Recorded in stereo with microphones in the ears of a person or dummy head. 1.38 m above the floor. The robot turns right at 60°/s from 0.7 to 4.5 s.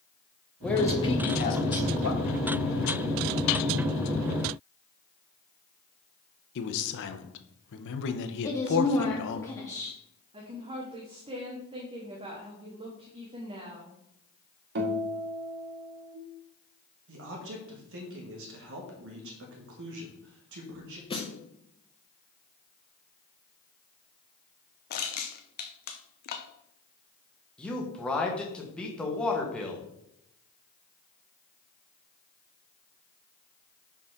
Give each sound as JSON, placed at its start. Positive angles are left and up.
{"t": 0.6, "sound": "a man speaking", "side_deg": 5, "distance_m": 1.6}
{"t": 6.5, "sound": "a man speaking", "side_deg": 65, "distance_m": 1.0}
{"t": 8.4, "sound": "a woman speaking", "side_deg": 15, "distance_m": 2.0}
{"t": 10.3, "sound": "a woman speaking", "side_deg": -30, "distance_m": 1.0}
{"t": 14.8, "sound": "a guitar", "side_deg": -55, "distance_m": 1.3}
{"t": 17.1, "sound": "a man speaking", "side_deg": -65, "distance_m": 1.9}
{"t": 21.1, "sound": "a snare drum", "side_deg": 25, "distance_m": 1.2}
{"t": 24.9, "sound": "crushing", "side_deg": 50, "distance_m": 0.7}
{"t": 27.6, "sound": "a man speaking", "side_deg": 5, "distance_m": 1.5}